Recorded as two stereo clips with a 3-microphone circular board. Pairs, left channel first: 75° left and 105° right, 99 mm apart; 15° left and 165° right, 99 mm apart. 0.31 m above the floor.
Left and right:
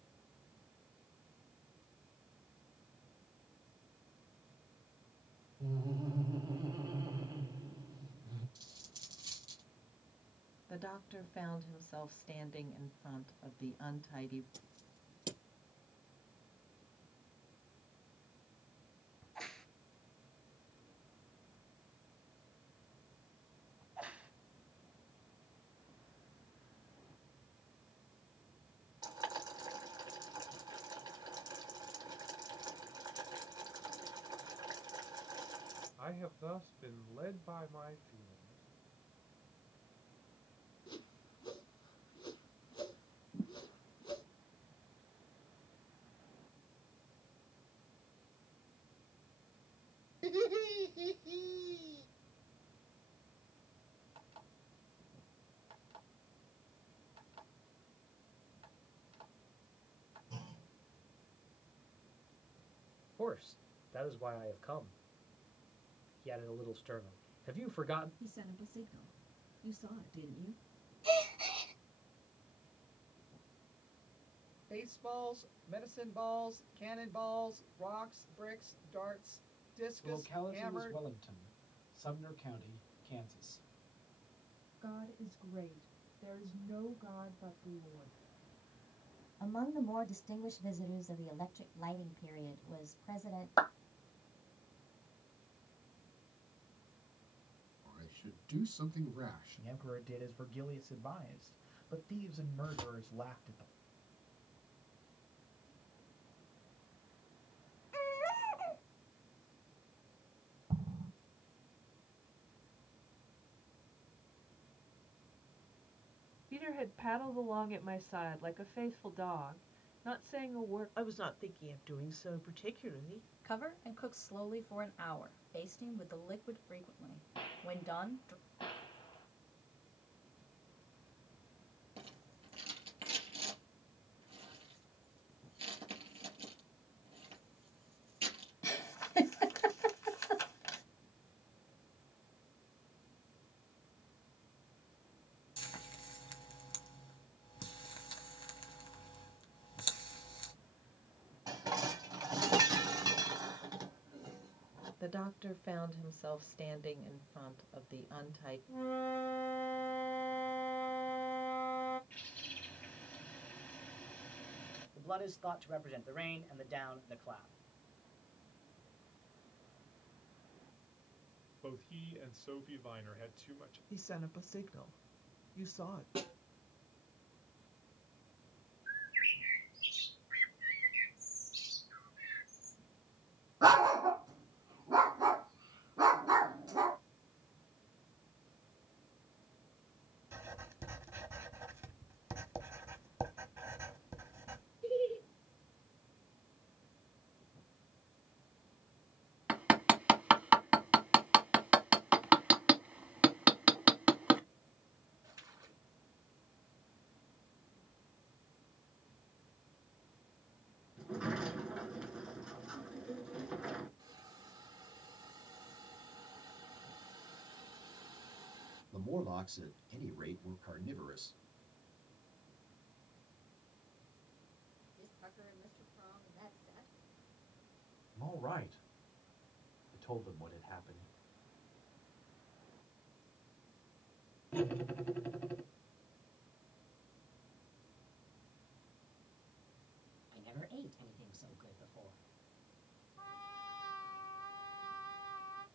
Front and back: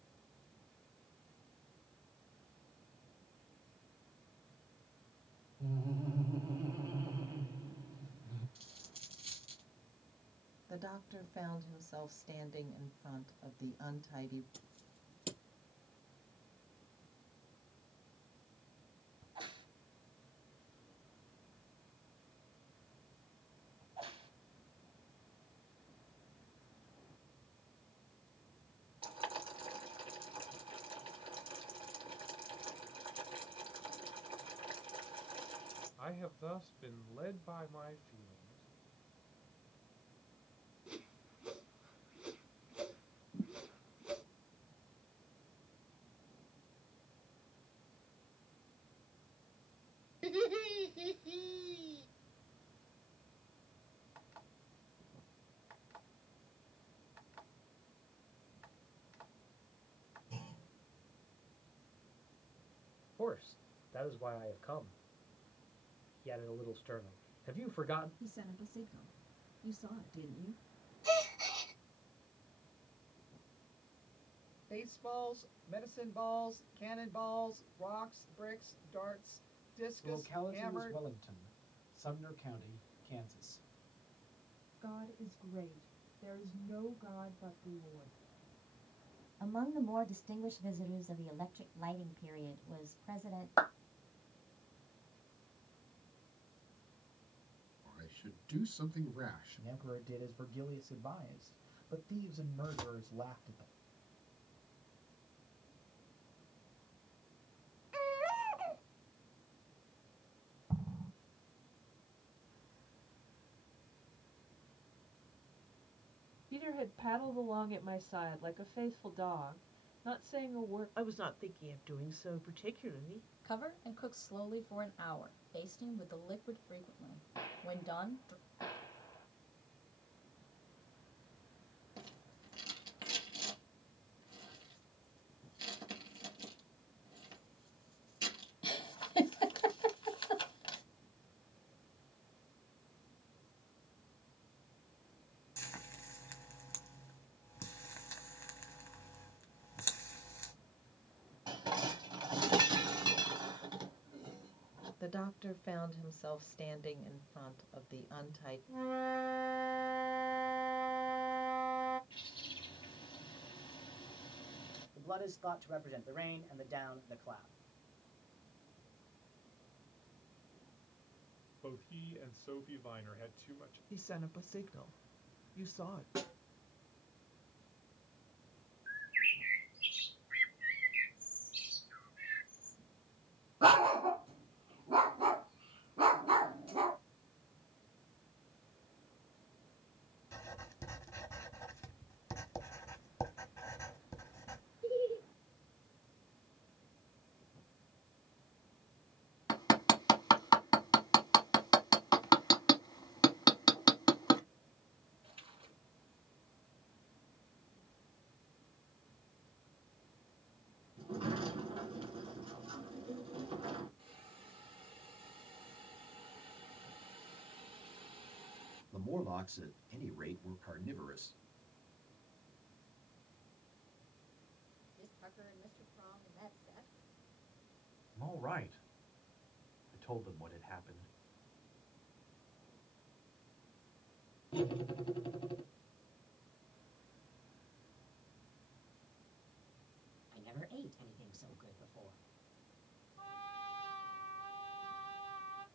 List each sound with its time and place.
5.6 s laughter: 130° right, 2 m
8.6 s a dropped coin: 150° right, 3.5 m
10.7 s a woman speaking: 150° left, 1.5 m
14.5 s scissors: 145° right, 2.5 m
19.2 s a crack: 160° left, 0.9 m
23.8 s a crack: straight behind, 0.7 m
29.0 s boiling: 150° right, 3.5 m
36.0 s a man speaking: 70° right, 1.0 m
40.9 s a whoosh: 115° left, 0.7 m
43.3 s a thud: 45° left, 1.2 m
50.2 s laughter: 95° right, 1.0 m
54.1 s an alarm clock: 100° right, 2 m
60.3 s a clunk: 150° right, 3.5 m
63.2 s a man speaking: 25° right, 0.9 m
68.2 s a woman speaking: 130° right, 3.5 m
71.0 s a gasp: 120° right, 3 m
74.7 s a woman speaking: 40° right, 1.6 m
80.0 s a man speaking: 60° left, 2 m
84.8 s a woman speaking: 120° right, 1.4 m
89.4 s a woman speaking: 130° left, 2 m
93.6 s a clap: 55° left, 1.4 m
97.8 s a man speaking: 140° right, 3 m
99.6 s a man speaking: 170° left, 1.4 m
102.6 s tearing paper: 125° right, 3 m
107.9 s a baby crying: 125° left, 0.9 m
110.7 s an explosion: 95° right, 0.6 m
116.5 s a woman speaking: 175° right, 1.6 m
121.0 s a woman speaking: 140° left, 0.9 m
123.4 s a woman speaking: 20° left, 1.3 m
127.3 s a gunshot: 60° left, 1.5 m
132.0 s a rattle: 120° right, 2.5 m
138.6 s a giggle: 20° left, 1.2 m
145.6 s frying: 75° left, 1.5 m
151.5 s dishes clattering: 145° right, 1.3 m
155.0 s a woman speaking: 45° right, 1.1 m
158.7 s a flute: 130° left, 1.2 m
162.1 s a bird: 5° left, 1.2 m
165.0 s a man speaking: straight behind, 1.8 m
171.6 s a man speaking: 25° right, 1.3 m
173.9 s a woman speaking: 55° left, 0.9 m
176.2 s a snare drum: 110° right, 2.5 m
178.9 s a bird: 105° right, 1.1 m
183.6 s a dog barking: 155° right, 1.2 m
190.3 s writing: 40° right, 1.0 m
194.8 s laughter: 160° left, 1.8 m
199.5 s hammering: 30° right, 1.0 m
205.2 s a splash: 155° right, 2.5 m
211.0 s a sliding door: 175° left, 1.1 m
214.0 s a hiss: 150° right, 3.5 m
218.9 s a man speaking: 105° right, 2 m
225.0 s a woman speaking: 130° right, 3.5 m
228.1 s a man speaking: 85° left, 2.0 m
234.5 s cutlery clinking: 5° left, 1.2 m
240.3 s a woman speaking: 130° right, 2.5 m
243.2 s a trumpet: 25° left, 2 m